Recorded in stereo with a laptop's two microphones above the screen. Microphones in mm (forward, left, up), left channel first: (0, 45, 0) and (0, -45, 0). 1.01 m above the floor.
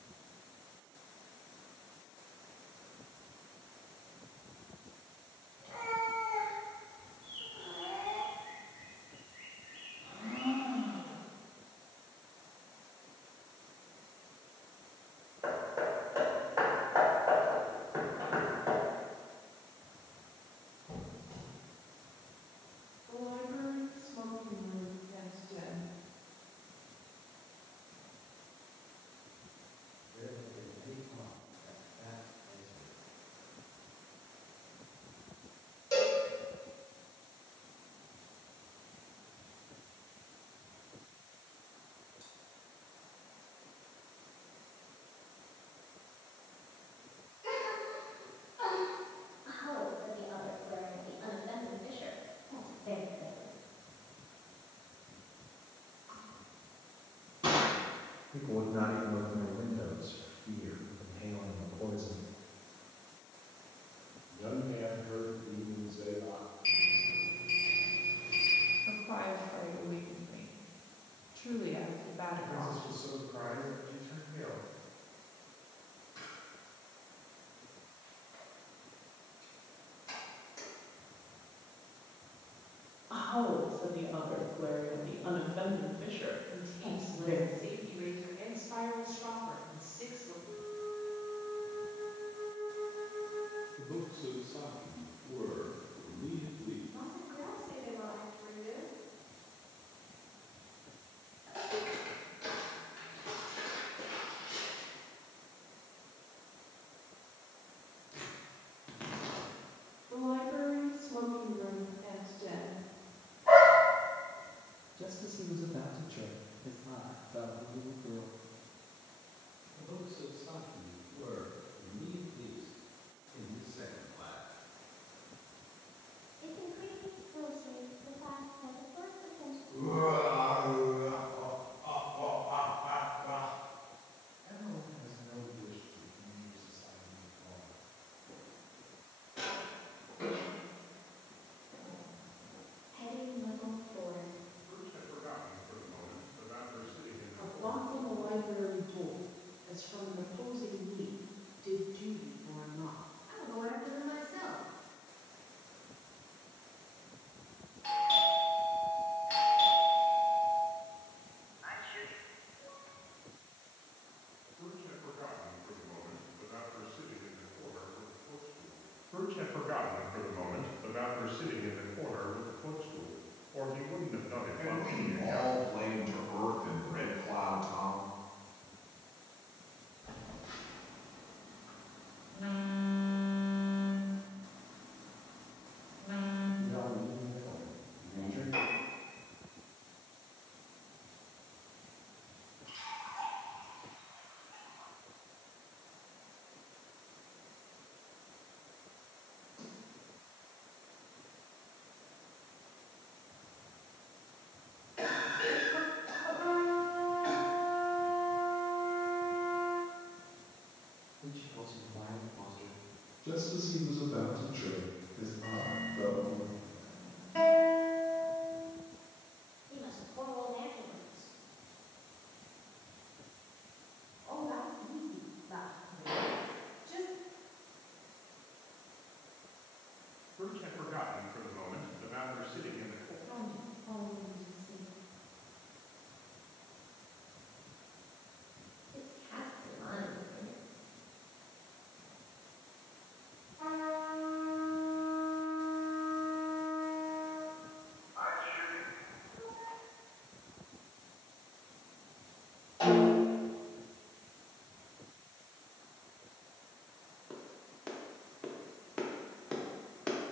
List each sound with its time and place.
5.6 s a cat meowing: 35° left (ahead or behind), 1.5 m; by 8.2 s 70° left (ahead or behind), 1.1 m
7.2 s a bird: 5° left (ahead or behind), 0.9 m
10.0 s a blender: 75° left (ahead or behind), 1.6 m
15.4 s hammering: 35° right (ahead or behind), 0.5 m
20.9 s a squeak: 30° left (ahead or behind), 1.5 m
23.1 s a woman speaking: 80° left, 1.6 m
30.0 s a man speaking: 75° left (ahead or behind), 1.4 m
35.9 s a cowbell: 40° left (ahead or behind), 0.8 m
42.2 s chewing: 55° left (ahead or behind), 1.4 m
47.4 s a gasp: 80° left, 1.9 m
49.5 s a woman speaking: 70° left (ahead or behind), 1.8 m
56.1 s crushing: 55° right (ahead or behind), 0.8 m
58.3 s a man speaking: 35° left (ahead or behind), 1.4 m
64.3 s a man speaking: 45° left (ahead or behind), 0.9 m
66.6 s a sliding door: 60° left (ahead or behind), 1.0 m
68.9 s a woman speaking: 50° left (ahead or behind), 0.5 m
72.3 s a man speaking: 25° left (ahead or behind), 1.2 m
76.2 s a camera shutter: 45° left (ahead or behind), 1.0 m
83.1 s a woman speaking: centre (ahead or behind), 0.7 m
86.5 s a woman speaking: 20° right (ahead or behind), 0.7 m
90.4 s a flute: 85° left, 1.6 m
93.8 s a man speaking: 30° left (ahead or behind), 0.6 m
96.9 s a woman speaking: 10° right (ahead or behind), 0.8 m
101.5 s footsteps: 20° right (ahead or behind), 1.3 m; by 105.0 s 60° left (ahead or behind), 1.8 m
108.1 s tearing paper: 15° left (ahead or behind), 0.5 m
110.1 s a woman speaking: 65° left (ahead or behind), 1.9 m
113.5 s a dog barking: 10° right (ahead or behind), 0.8 m
115.0 s a man speaking: 50° right (ahead or behind), 0.6 m
119.8 s a man speaking: 5° left (ahead or behind), 0.9 m
126.4 s a woman speaking: 55° left (ahead or behind), 0.7 m
129.7 s laughter: 60° left (ahead or behind), 2.0 m
134.4 s a man speaking: 65° left (ahead or behind), 1.3 m
138.3 s footsteps: 15° right (ahead or behind), 1.1 m; by 142.6 s 40° left (ahead or behind), 1.8 m
142.9 s a woman speaking: 35° left (ahead or behind), 1.1 m
144.7 s a man speaking: 35° left (ahead or behind), 1.6 m
147.4 s a woman speaking: 50° left (ahead or behind), 1.4 m
153.3 s a woman speaking: 65° left (ahead or behind), 1.7 m
157.8 s a doorbell: 15° left (ahead or behind), 0.9 m
161.6 s a man speaking: 10° left (ahead or behind), 0.6 m
164.6 s a man speaking: 60° left (ahead or behind), 2.0 m
169.1 s a man speaking: 5° left (ahead or behind), 0.8 m
174.6 s a man speaking: 5° left (ahead or behind), 0.8 m
180.0 s a phone buzzing: 70° left (ahead or behind), 1.3 m
186.6 s a man speaking: 85° left, 1.7 m
188.5 s a piano: 60° left (ahead or behind), 1.4 m
192.7 s a splash: 70° left (ahead or behind), 1.2 m
199.6 s a snare drum: 35° left (ahead or behind), 1.2 m
205.0 s a cough: 15° left (ahead or behind), 0.9 m
206.4 s a trumpet: 80° left, 1.7 m
211.2 s a man speaking: 70° left (ahead or behind), 1.7 m
213.2 s a man speaking: 45° left (ahead or behind), 0.8 m
215.4 s a microwave: 30° left (ahead or behind), 0.5 m
217.3 s a guitar: 20° left (ahead or behind), 0.7 m
219.7 s a woman speaking: 50° left (ahead or behind), 1.4 m
224.2 s a woman speaking: 45° left (ahead or behind), 1.9 m
226.1 s a gunshot: 55° right (ahead or behind), 0.8 m
230.4 s a man speaking: 20° right (ahead or behind), 0.5 m
233.3 s a woman speaking: 30° left (ahead or behind), 1.4 m
238.9 s a woman speaking: 15° left (ahead or behind), 1.3 m
243.6 s a trumpet: 75° left (ahead or behind), 1.3 m
248.2 s a man speaking: 65° left (ahead or behind), 1.6 m
252.8 s a snare drum: 70° left (ahead or behind), 1.9 m
257.3 s a clap: 10° left (ahead or behind), 0.5 m